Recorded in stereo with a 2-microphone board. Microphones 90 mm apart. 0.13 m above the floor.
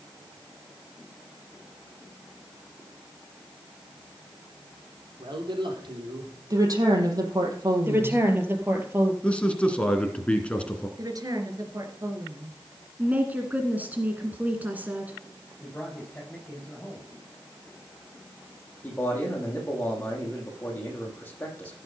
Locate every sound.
5.2 s a man speaking: 60° right (ahead or behind), 4.5 m
6.5 s a woman speaking: 45° right (ahead or behind), 4.5 m
7.9 s a woman speaking: 25° right (ahead or behind), 2.5 m
9.2 s a man speaking: 15° left (ahead or behind), 1.7 m
11.0 s a woman speaking: 45° right (ahead or behind), 2 m
13.0 s a woman speaking: 20° right (ahead or behind), 1.7 m
15.6 s a man speaking: 15° left (ahead or behind), 9.5 m
18.8 s a man speaking: 20° left (ahead or behind), 5 m